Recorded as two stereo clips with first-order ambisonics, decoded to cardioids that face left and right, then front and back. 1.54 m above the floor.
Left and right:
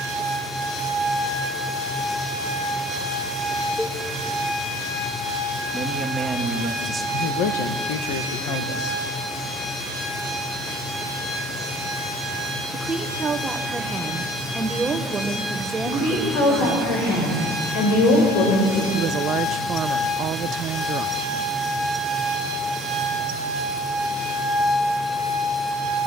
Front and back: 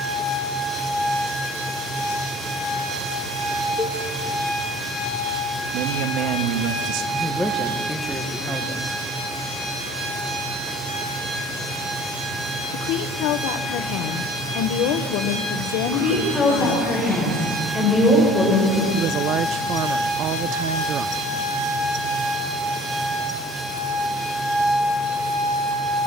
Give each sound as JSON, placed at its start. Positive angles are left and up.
{"t": 3.8, "sound": "a cowbell", "azimuth_deg": -15, "distance_m": 1.3}
{"t": 5.7, "sound": "a man speaking", "azimuth_deg": -175, "distance_m": 1.8}
{"t": 7.1, "sound": "a man speaking", "azimuth_deg": 85, "distance_m": 1.9}
{"t": 12.7, "sound": "a woman speaking", "azimuth_deg": -10, "distance_m": 1.2}
{"t": 15.8, "sound": "a woman speaking", "azimuth_deg": 80, "distance_m": 7.5}
{"t": 18.9, "sound": "a woman speaking", "azimuth_deg": -135, "distance_m": 0.5}